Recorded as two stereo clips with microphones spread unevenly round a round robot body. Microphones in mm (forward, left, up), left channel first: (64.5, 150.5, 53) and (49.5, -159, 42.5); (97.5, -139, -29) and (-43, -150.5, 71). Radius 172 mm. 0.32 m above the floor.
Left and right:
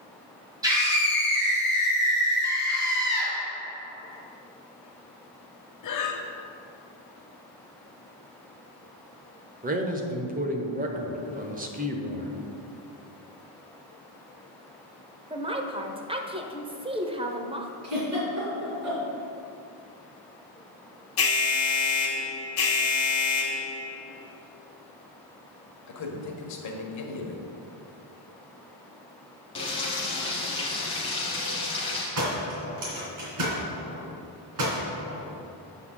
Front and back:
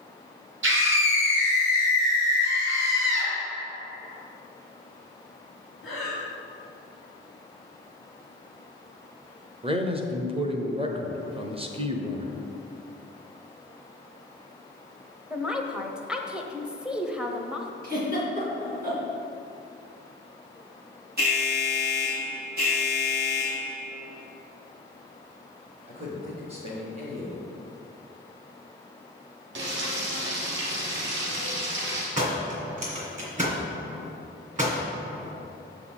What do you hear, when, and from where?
0.6 s a scream: 170° right, 2.5 m
5.8 s breathing: 70° left, 1.2 m
9.6 s a man speaking: 75° right, 0.9 m
15.3 s a woman speaking: 30° right, 1.0 m
17.8 s a giggle: 140° right, 3 m
21.2 s an alarm: 120° left, 1.6 m
25.9 s a man speaking: 100° left, 1.4 m
29.6 s frying: 165° left, 1.0 m
32.2 s a door slam: 125° right, 3 m